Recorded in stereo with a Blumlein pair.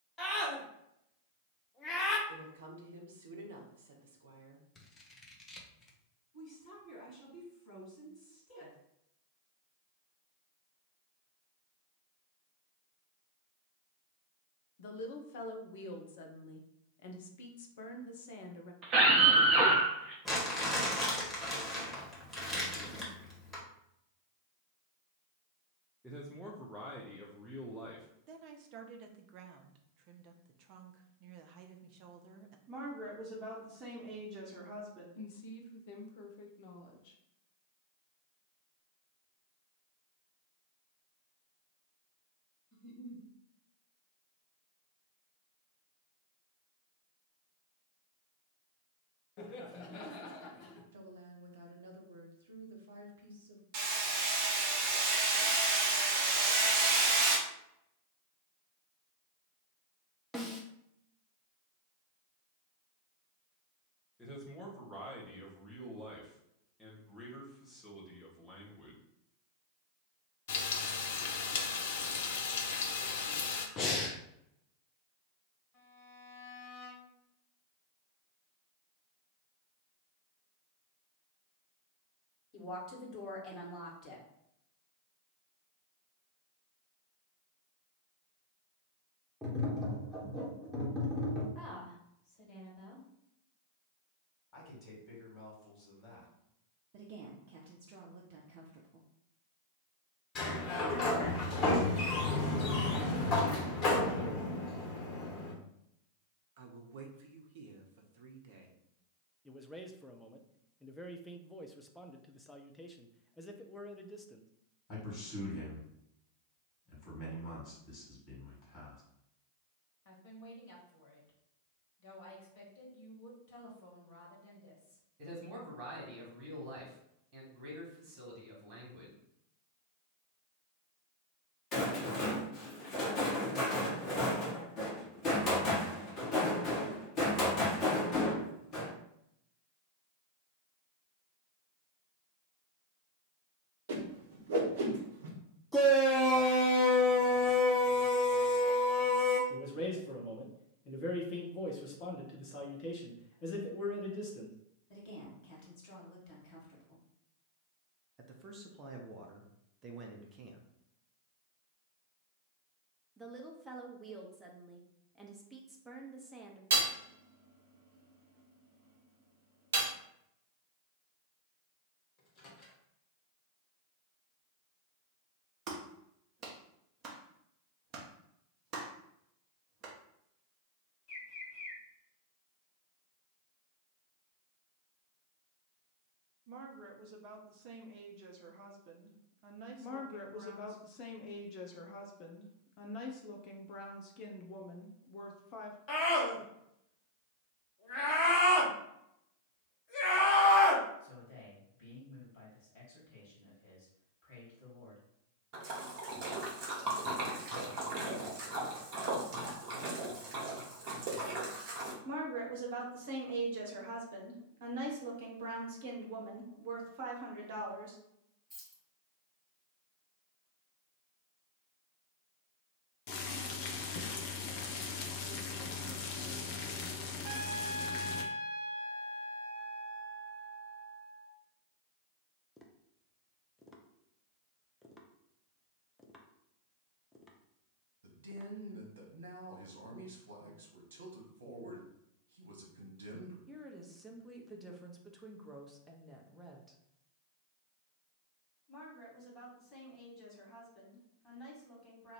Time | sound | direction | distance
0.2 | a scream | 20° left | 1.8 m
2.3 | a woman speaking | 60° right | 1.0 m
4.8 | scissors | 20° left | 0.8 m
6.3 | a woman speaking | 40° left | 2.0 m
14.8 | a woman speaking | 55° left | 0.7 m
18.8 | a scream | 35° right | 1.0 m
20.2 | crumpling | 10° left | 1.5 m
26.0 | a man speaking | straight ahead | 0.8 m
28.3 | a woman speaking | 40° right | 0.7 m
32.7 | a woman speaking | 25° right | 1.2 m
35.1 | a woman speaking | 50° left | 0.8 m
42.7 | a giggle | 15° left | 1.7 m
49.4 | laughter | 40° left | 0.9 m
50.9 | a woman speaking | 65° right | 1.0 m
53.7 | hammering | 45° right | 1.2 m
60.3 | a snare drum | straight ahead | 1.0 m
64.2 | a man speaking | 10° left | 1.5 m
70.5 | frying | 55° left | 0.6 m
73.8 | breathing | 35° left | 0.8 m
75.7 | a violin | 35° left | 2 m
82.5 | a woman speaking | 35° left | 1.7 m
89.4 | tapping | 5° right | 1.2 m
91.5 | a woman speaking | 35° left | 1.9 m
94.5 | a man speaking | 30° left | 1.9 m
96.9 | a woman speaking | 45° right | 0.6 m
100.3 | a sliding door | 35° left | 1.7 m
106.6 | a man speaking | 55° right | 0.9 m
109.5 | a man speaking | 5° left | 0.6 m
114.9 | a man speaking | 40° left | 1.9 m
120.0 | a woman speaking | 50° left | 1.6 m
125.2 | a man speaking | 40° right | 1.6 m
131.7 | a rattle | 35° left | 1.4 m
143.9 | a whoosh | 60° right | 0.9 m
145.7 | a shout | straight ahead | 0.6 m
149.5 | a man speaking | 40° left | 0.9 m
154.9 | a woman speaking | 45° left | 1.8 m
158.2 | a man speaking | 30° right | 0.7 m
163.2 | a woman speaking | 5° right | 1.0 m
166.7 | hammering | 60° right | 1.2 m
172.2 | a microwave | 40° left | 1.3 m
175.7 | a clap | 35° right | 1.0 m
181.1 | a bird | 35° left | 1.6 m
186.5 | a woman speaking | 45° right | 0.7 m
189.8 | a woman speaking | 40° left | 0.6 m
195.9 | a scream | 45° left | 1.6 m
201.0 | a man speaking | 50° left | 1.7 m
205.5 | a splash | 40° right | 1.2 m
212.0 | a woman speaking | 55° right | 1.1 m
218.5 | keys jangling | 5° left | 1.6 m
223.1 | boiling | 45° left | 0.7 m
227.2 | a trumpet | 40° right | 0.8 m
232.6 | tapping | 5° left | 0.7 m
238.0 | a man speaking | 65° right | 1.1 m
243.5 | a woman speaking | 5° right | 0.8 m
248.7 | a woman speaking | 25° left | 1.9 m